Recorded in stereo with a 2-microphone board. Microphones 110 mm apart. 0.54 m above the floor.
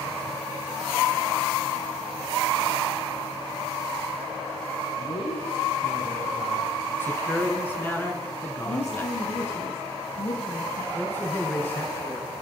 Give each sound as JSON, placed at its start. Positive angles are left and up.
{"t": 5.0, "sound": "a man speaking", "side_deg": 85, "distance_m": 7.5}
{"t": 7.0, "sound": "a man speaking", "side_deg": 20, "distance_m": 4.5}
{"t": 8.7, "sound": "a woman speaking", "side_deg": 80, "distance_m": 8.0}
{"t": 10.9, "sound": "a man speaking", "side_deg": 20, "distance_m": 6.5}